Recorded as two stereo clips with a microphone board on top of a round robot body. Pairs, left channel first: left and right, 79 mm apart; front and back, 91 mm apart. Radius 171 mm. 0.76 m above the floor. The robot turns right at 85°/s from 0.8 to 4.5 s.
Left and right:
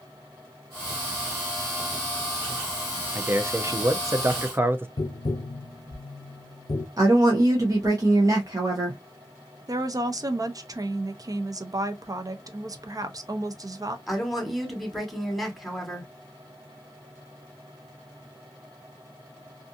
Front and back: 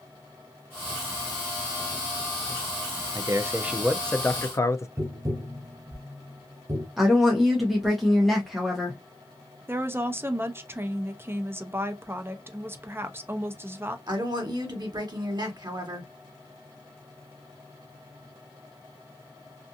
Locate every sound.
3.1 s a man speaking: 155° right, 0.6 m; by 4.9 s 40° right, 0.6 m
5.0 s tapping: 120° left, 0.6 m
7.0 s a woman speaking: 90° right, 0.9 m
9.7 s a woman speaking: 120° right, 0.6 m
14.1 s a woman speaking: straight behind, 1.4 m